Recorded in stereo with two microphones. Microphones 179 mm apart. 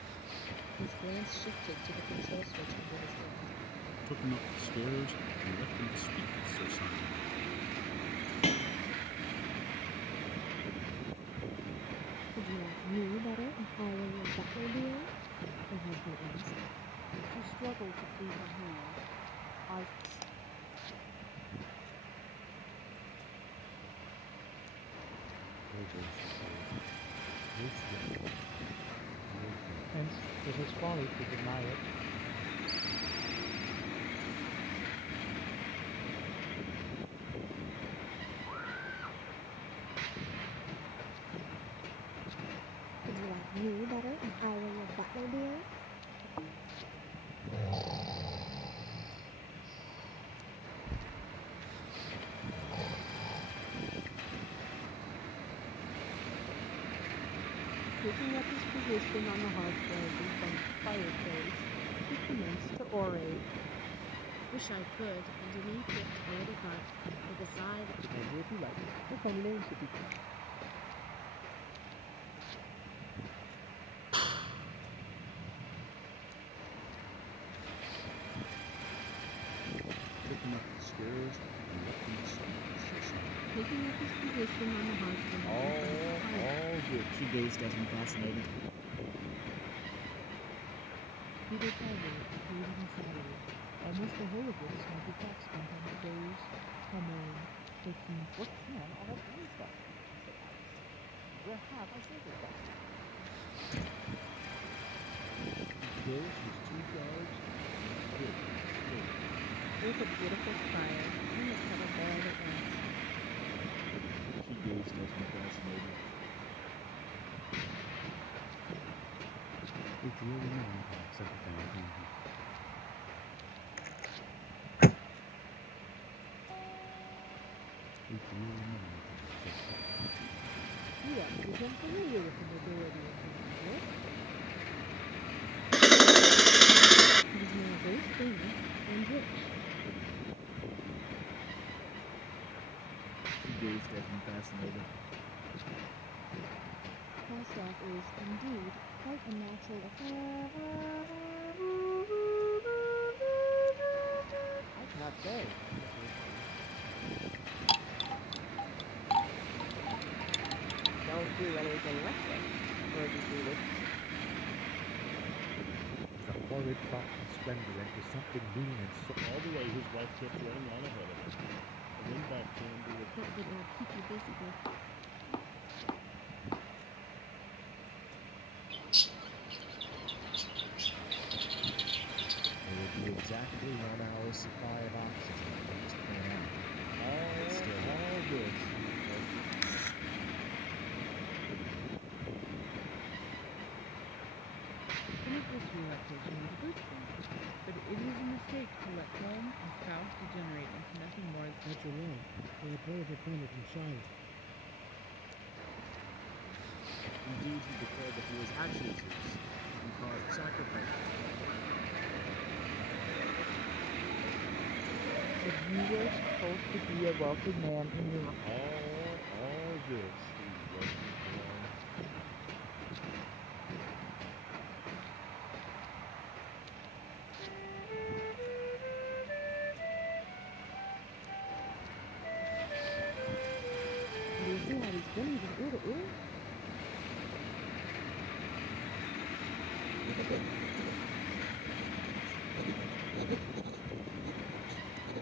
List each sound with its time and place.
0.8 s a woman speaking: 70° left (ahead or behind)
3.9 s a man speaking: 30° left (ahead or behind)
8.4 s hammering: 35° left (ahead or behind)
12.4 s a woman speaking: 30° left (ahead or behind)
17.3 s a woman speaking: 30° right (ahead or behind)
20.0 s a pop: 40° left (ahead or behind)
25.7 s a man speaking: 65° right (ahead or behind)
29.9 s a man speaking: 25° left (ahead or behind)
32.7 s a ringtone: 65° right (ahead or behind)
38.5 s a scream: 5° right (ahead or behind)
43.1 s a woman speaking: 45° right (ahead or behind)
46.4 s snoring: 20° left (ahead or behind)
58.0 s a woman speaking: 20° left (ahead or behind)
64.5 s a woman speaking: 25° left (ahead or behind)
68.0 s a man speaking: 55° right (ahead or behind)
70.1 s a finger snap: 40° left (ahead or behind)
74.1 s a clap: 30° right (ahead or behind)
80.1 s a man speaking: 75° right (ahead or behind)
83.5 s a woman speaking: 25° left (ahead or behind)
85.4 s a man speaking: 30° left (ahead or behind)
87.1 s a man speaking: 15° left (ahead or behind)
91.5 s a woman speaking: 55° right (ahead or behind)
98.4 s a man speaking: 25° right (ahead or behind)
103.7 s a door slam: 60° left (ahead or behind)
105.8 s a man speaking: 40° left (ahead or behind)
109.8 s a woman speaking: 70° right (ahead or behind)
114.4 s a man speaking: 30° right (ahead or behind)
120.0 s a man speaking: 60° left (ahead or behind)
123.8 s a rattle: 60° left (ahead or behind)
126.5 s a guitar: 20° left (ahead or behind)
128.1 s a man speaking: 35° left (ahead or behind)
129.7 s a sliding door: 80° right
131.0 s a woman speaking: 65° right (ahead or behind)
135.7 s hammering: centre (ahead or behind)
137.3 s a woman speaking: 70° left (ahead or behind)
143.4 s a man speaking: 15° right (ahead or behind)
147.3 s a woman speaking: 40° right (ahead or behind)
150.0 s a flute: 20° left (ahead or behind)
154.7 s a man speaking: 25° left (ahead or behind)
157.7 s a chime: 35° left (ahead or behind)
161.0 s a woman speaking: 10° left (ahead or behind)
166.2 s a man speaking: 5° right (ahead or behind)
169.2 s a man speaking: 55° right (ahead or behind)
173.2 s a woman speaking: 30° right (ahead or behind)
174.7 s chopping: 25° left (ahead or behind)
178.7 s a bird: 30° right (ahead or behind)
182.7 s a man speaking: 55° left (ahead or behind)
187.0 s a man speaking: 60° right (ahead or behind)
189.5 s a camera shutter: 15° left (ahead or behind)
195.2 s a woman speaking: 80° left
201.7 s a man speaking: 45° right (ahead or behind)
207.2 s a man speaking: 25° left (ahead or behind)
210.1 s laughter: 70° right (ahead or behind)
215.4 s a woman speaking: 20° right (ahead or behind)
218.4 s a man speaking: 45° right (ahead or behind)
227.4 s a flute: 60° left (ahead or behind)
234.4 s a woman speaking: 20° left (ahead or behind)
240.1 s writing: 70° right (ahead or behind)